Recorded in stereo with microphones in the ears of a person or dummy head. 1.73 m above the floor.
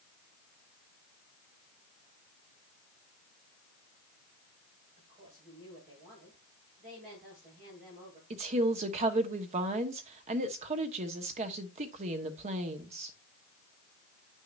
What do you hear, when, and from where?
5.0 s a woman speaking: 35° right (ahead or behind), 7.5 m
8.3 s a woman speaking: 35° right (ahead or behind), 1.2 m